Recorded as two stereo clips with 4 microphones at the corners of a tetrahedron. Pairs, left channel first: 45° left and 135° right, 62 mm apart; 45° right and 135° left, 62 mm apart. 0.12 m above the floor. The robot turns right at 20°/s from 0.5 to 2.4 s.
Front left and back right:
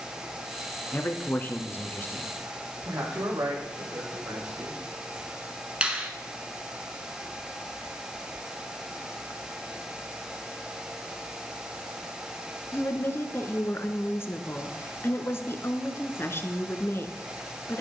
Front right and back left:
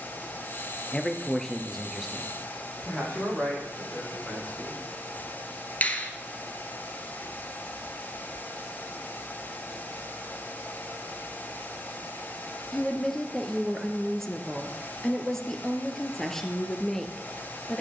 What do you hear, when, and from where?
0.9 s a man speaking: 20° left, 1.9 m; by 2.3 s 50° left, 1.9 m
2.9 s a man speaking: 120° right, 8 m
5.8 s a finger snap: 80° right, 1.7 m
12.7 s a woman speaking: 35° left, 1.7 m